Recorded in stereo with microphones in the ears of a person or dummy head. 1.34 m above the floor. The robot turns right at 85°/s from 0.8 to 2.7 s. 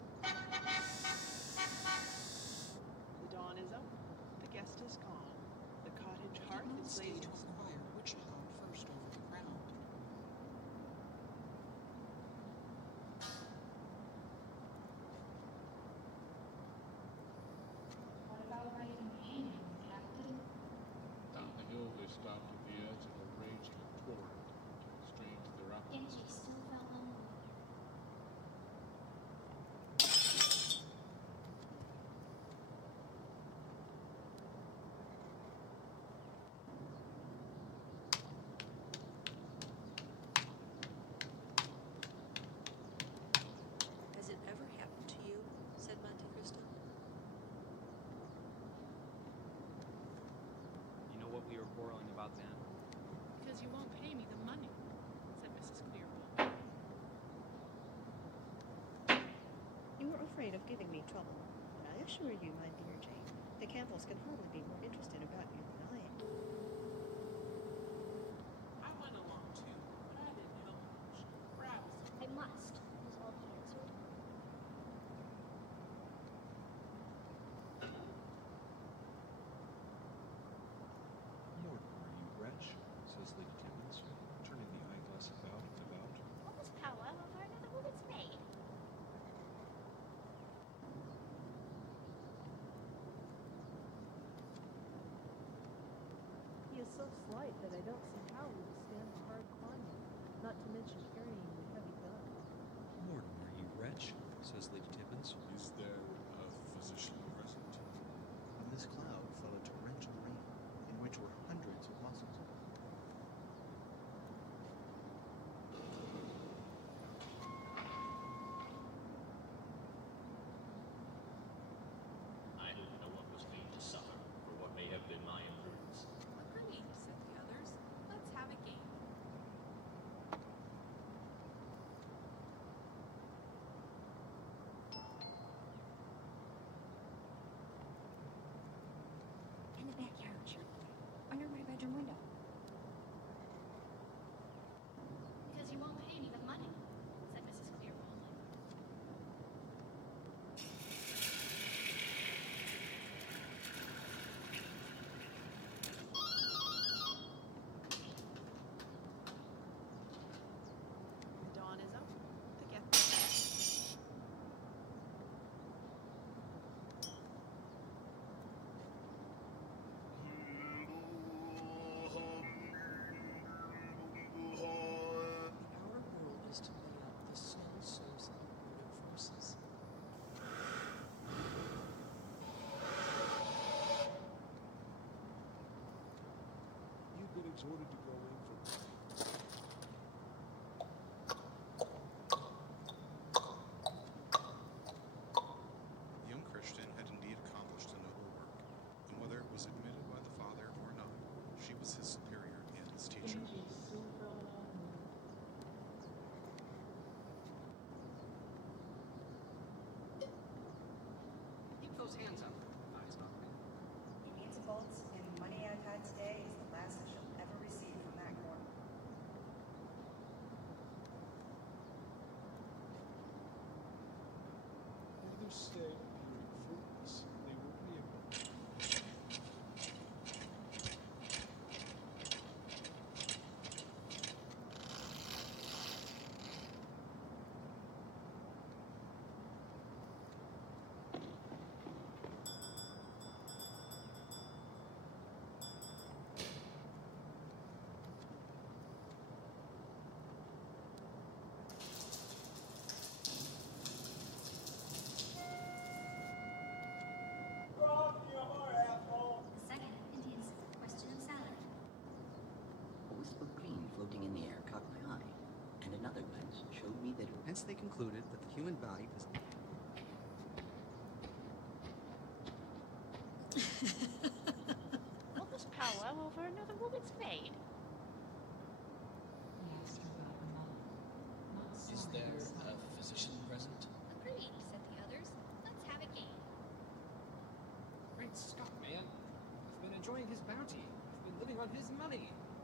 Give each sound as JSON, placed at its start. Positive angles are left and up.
{"t": 0.2, "sound": "a car horn", "side_deg": -5, "distance_m": 6.5}
{"t": 3.2, "sound": "a woman speaking", "side_deg": -10, "distance_m": 1.7}
{"t": 6.5, "sound": "a woman speaking", "side_deg": 60, "distance_m": 3.5}
{"t": 13.2, "sound": "a snare drum", "side_deg": 90, "distance_m": 7.0}
{"t": 18.2, "sound": "a woman speaking", "side_deg": -5, "distance_m": 9.0}
{"t": 21.3, "sound": "a man speaking", "side_deg": 25, "distance_m": 2.5}
{"t": 25.9, "sound": "a woman speaking", "side_deg": 80, "distance_m": 5.0}
{"t": 30.0, "sound": "breaking glass", "side_deg": 30, "distance_m": 0.5}
{"t": 31.8, "sound": "tapping", "side_deg": 85, "distance_m": 7.0}
{"t": 38.1, "sound": "typing on a keyboard", "side_deg": 50, "distance_m": 0.5}
{"t": 44.1, "sound": "a woman speaking", "side_deg": -60, "distance_m": 1.0}
{"t": 51.1, "sound": "a man speaking", "side_deg": 0, "distance_m": 0.6}
{"t": 53.4, "sound": "a woman speaking", "side_deg": -55, "distance_m": 0.7}
{"t": 56.4, "sound": "hammering", "side_deg": -5, "distance_m": 0.9}
{"t": 60.0, "sound": "a woman speaking", "side_deg": 40, "distance_m": 0.7}
{"t": 66.2, "sound": "a phone ringing", "side_deg": 40, "distance_m": 0.7}
{"t": 68.8, "sound": "a woman speaking", "side_deg": 75, "distance_m": 4.5}
{"t": 72.2, "sound": "a woman speaking", "side_deg": 5, "distance_m": 2.5}
{"t": 77.8, "sound": "a piano", "side_deg": 80, "distance_m": 7.5}
{"t": 81.5, "sound": "a man speaking", "side_deg": 15, "distance_m": 1.5}
{"t": 86.5, "sound": "a woman speaking", "side_deg": -5, "distance_m": 1.7}
{"t": 96.7, "sound": "a woman speaking", "side_deg": -5, "distance_m": 0.8}
{"t": 103.0, "sound": "a man speaking", "side_deg": 45, "distance_m": 0.5}
{"t": 105.5, "sound": "a man speaking", "side_deg": 60, "distance_m": 1.2}
{"t": 108.6, "sound": "a man speaking", "side_deg": 55, "distance_m": 1.5}
{"t": 115.7, "sound": "a sliding door", "side_deg": 25, "distance_m": 7.0}
{"t": 122.6, "sound": "a man speaking", "side_deg": 35, "distance_m": 6.5}
{"t": 126.4, "sound": "a woman speaking", "side_deg": 70, "distance_m": 1.6}
{"t": 130.3, "sound": "a thud", "side_deg": -10, "distance_m": 0.9}
{"t": 134.9, "sound": "a doorbell", "side_deg": 60, "distance_m": 2.5}
{"t": 139.8, "sound": "a woman speaking", "side_deg": -10, "distance_m": 1.7}
{"t": 145.5, "sound": "a woman speaking", "side_deg": 70, "distance_m": 7.0}
{"t": 150.6, "sound": "frying", "side_deg": 10, "distance_m": 3.5}
{"t": 156.1, "sound": "a doorbell", "side_deg": 75, "distance_m": 3.5}
{"t": 161.4, "sound": "a woman speaking", "side_deg": -70, "distance_m": 0.7}
{"t": 162.9, "sound": "breaking glass", "side_deg": -45, "distance_m": 0.8}
{"t": 167.0, "sound": "a clink", "side_deg": 45, "distance_m": 0.8}
{"t": 170.1, "sound": "singing", "side_deg": 30, "distance_m": 1.7}
{"t": 175.6, "sound": "a woman speaking", "side_deg": 75, "distance_m": 2.0}
{"t": 180.1, "sound": "breathing", "side_deg": -55, "distance_m": 1.0}
{"t": 182.4, "sound": "a whoosh", "side_deg": 50, "distance_m": 3.5}
{"t": 187.2, "sound": "a man speaking", "side_deg": 30, "distance_m": 0.6}
{"t": 188.7, "sound": "footsteps", "side_deg": 60, "distance_m": 2.5}
{"t": 190.8, "sound": "ticking", "side_deg": 30, "distance_m": 1.6}
{"t": 196.2, "sound": "a man speaking", "side_deg": -60, "distance_m": 0.6}
{"t": 203.2, "sound": "a woman speaking", "side_deg": -10, "distance_m": 5.0}
{"t": 210.2, "sound": "a cowbell", "side_deg": 65, "distance_m": 0.8}
{"t": 211.8, "sound": "a man speaking", "side_deg": 55, "distance_m": 5.0}
{"t": 214.2, "sound": "a woman speaking", "side_deg": 15, "distance_m": 8.0}
{"t": 225.2, "sound": "a man speaking", "side_deg": 45, "distance_m": 1.8}
{"t": 228.3, "sound": "a squeak", "side_deg": -35, "distance_m": 1.3}
{"t": 234.7, "sound": "a zipper", "side_deg": 0, "distance_m": 3.0}
{"t": 241.1, "sound": "running footsteps", "side_deg": 10, "distance_m": 8.5}
{"t": 242.4, "sound": "a bell", "side_deg": 60, "distance_m": 6.0}
{"t": 246.4, "sound": "an explosion", "side_deg": -40, "distance_m": 1.4}
{"t": 251.7, "sound": "dripping", "side_deg": 85, "distance_m": 6.5}
{"t": 255.3, "sound": "a flute", "side_deg": 0, "distance_m": 1.2}
{"t": 257.8, "sound": "a shout", "side_deg": 30, "distance_m": 1.5}
{"t": 259.5, "sound": "a woman speaking", "side_deg": 60, "distance_m": 7.5}
{"t": 263.1, "sound": "a man speaking", "side_deg": 5, "distance_m": 2.5}
{"t": 267.4, "sound": "a man speaking", "side_deg": 5, "distance_m": 0.6}
{"t": 269.3, "sound": "footsteps", "side_deg": -40, "distance_m": 1.6}
{"t": 273.4, "sound": "a giggle", "side_deg": 75, "distance_m": 0.7}
{"t": 275.4, "sound": "a woman speaking", "side_deg": 0, "distance_m": 0.8}
{"t": 279.6, "sound": "a woman speaking", "side_deg": 85, "distance_m": 10.0}
{"t": 281.9, "sound": "a man speaking", "side_deg": 60, "distance_m": 4.5}
{"t": 284.1, "sound": "a woman speaking", "side_deg": 50, "distance_m": 3.5}
{"t": 288.2, "sound": "a man speaking", "side_deg": 40, "distance_m": 1.7}